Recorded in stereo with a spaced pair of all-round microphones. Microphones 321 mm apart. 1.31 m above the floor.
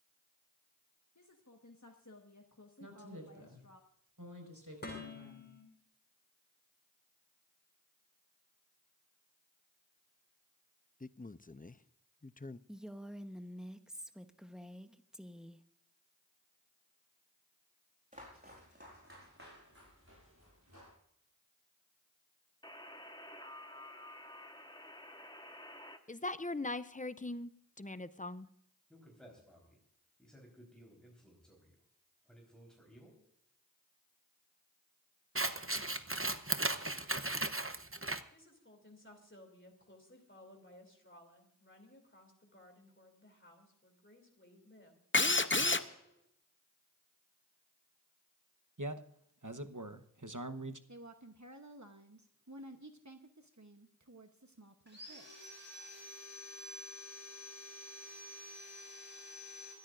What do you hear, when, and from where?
1.1 s a woman speaking: 60° left (ahead or behind), 1.5 m
2.8 s a woman speaking: 80° right, 5 m
4.8 s dishes clattering: 30° left (ahead or behind), 5.5 m
11.0 s a man speaking: 25° left (ahead or behind), 0.5 m
12.7 s a woman speaking: centre (ahead or behind), 1.0 m
18.1 s footsteps: 25° right (ahead or behind), 4.5 m; by 20.9 s 55° right (ahead or behind), 6.5 m
22.6 s a buzzer: 15° left (ahead or behind), 1.2 m
26.1 s a woman speaking: 25° left (ahead or behind), 0.5 m
28.9 s a man speaking: centre (ahead or behind), 4 m
35.4 s scissors: 40° right (ahead or behind), 0.8 m
38.3 s a woman speaking: 35° left (ahead or behind), 3 m
45.1 s a drill: 35° left (ahead or behind), 0.7 m
48.8 s a man speaking: 70° right (ahead or behind), 1.1 m
50.9 s a woman speaking: 60° right (ahead or behind), 1.0 m
54.9 s sawing: 35° right (ahead or behind), 6.5 m